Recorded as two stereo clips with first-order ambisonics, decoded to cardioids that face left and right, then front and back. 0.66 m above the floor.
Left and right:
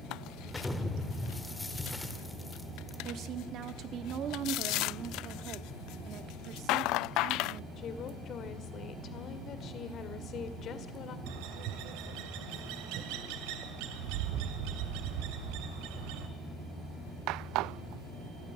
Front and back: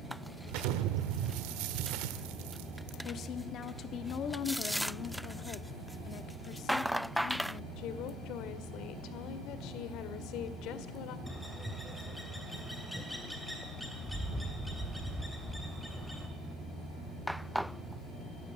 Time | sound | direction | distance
0.5 | an explosion | 170° left | 1.3 m
3.0 | a woman speaking | 45° right | 1.2 m
7.8 | a woman speaking | 35° left | 1.7 m
11.3 | a bird | 90° right | 2 m